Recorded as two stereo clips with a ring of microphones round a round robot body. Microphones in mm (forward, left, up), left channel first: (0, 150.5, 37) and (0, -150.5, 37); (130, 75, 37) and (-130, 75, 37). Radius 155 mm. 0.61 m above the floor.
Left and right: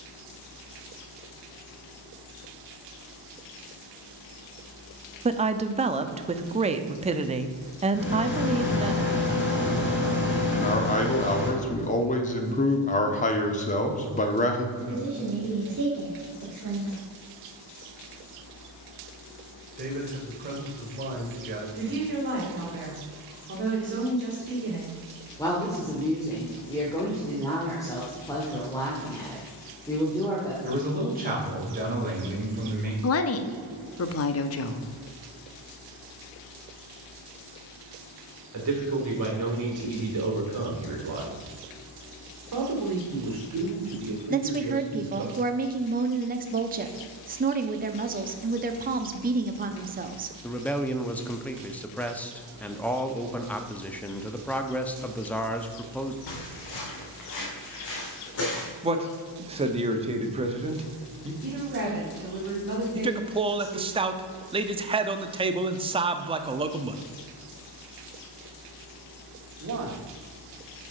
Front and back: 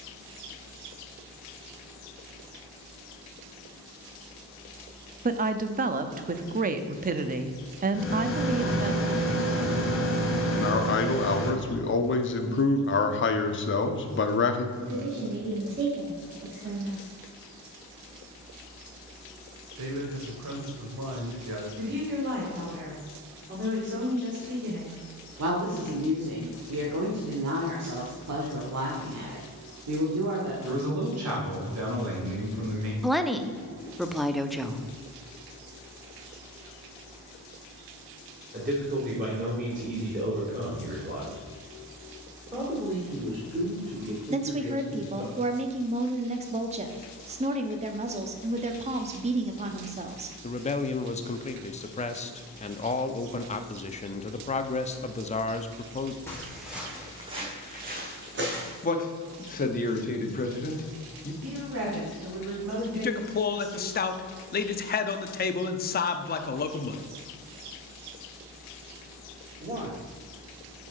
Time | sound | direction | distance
5.2 | a woman speaking | 145° right | 0.6 m
7.9 | a rattle | 35° left | 3 m
10.5 | a man speaking | 30° left | 1.0 m
14.8 | a woman speaking | 125° right | 3 m
19.8 | a man speaking | 150° right | 2.5 m
21.8 | a woman speaking | 135° right | 2 m
25.4 | a woman speaking | 170° left | 1.6 m
30.6 | a man speaking | 150° right | 3.5 m
33.0 | a woman speaking | 90° left | 0.8 m
38.5 | a man speaking | 120° right | 3 m
42.5 | a man speaking | 105° right | 2.0 m
44.3 | a woman speaking | 130° right | 0.8 m
50.4 | a man speaking | 10° left | 0.7 m
56.3 | footsteps | 80° left | 2.5 m
58.8 | a man speaking | 30° right | 1.0 m
61.4 | a woman speaking | 145° right | 4 m
63.0 | a man speaking | 25° right | 0.7 m
69.6 | a man speaking | 120° right | 1.9 m